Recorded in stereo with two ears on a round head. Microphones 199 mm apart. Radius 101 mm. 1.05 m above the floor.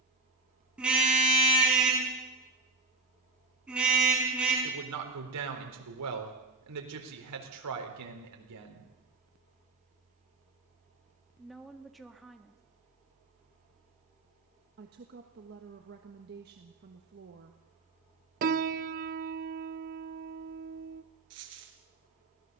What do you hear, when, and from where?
0.8 s a car horn: 5° right (ahead or behind), 5 m
4.6 s a man speaking: 80° right, 4 m
11.4 s a woman speaking: centre (ahead or behind), 1.5 m
14.8 s a woman speaking: 45° right (ahead or behind), 1.4 m
18.4 s a piano: 35° right (ahead or behind), 0.6 m
21.3 s a dropped coin: 75° right (ahead or behind), 3.5 m